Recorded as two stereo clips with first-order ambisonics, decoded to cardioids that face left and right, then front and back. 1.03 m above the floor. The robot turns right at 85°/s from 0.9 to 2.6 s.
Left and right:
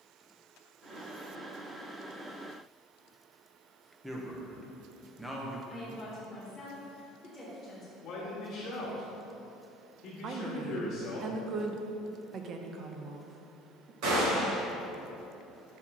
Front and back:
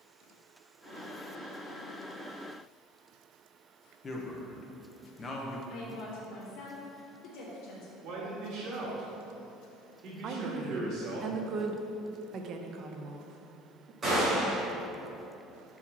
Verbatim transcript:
Hubert, now I invited myself, the deaf gentleman. Why didn't he shout? He could surely hear himself. And the good, again he got him off.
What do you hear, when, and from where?
4.0 s a man speaking: 10° right, 0.7 m
5.7 s a woman speaking: 5° left, 1.7 m
8.0 s a man speaking: 135° left, 1.6 m
10.2 s a woman speaking: 135° right, 0.6 m
14.0 s a gunshot: 105° right, 2.5 m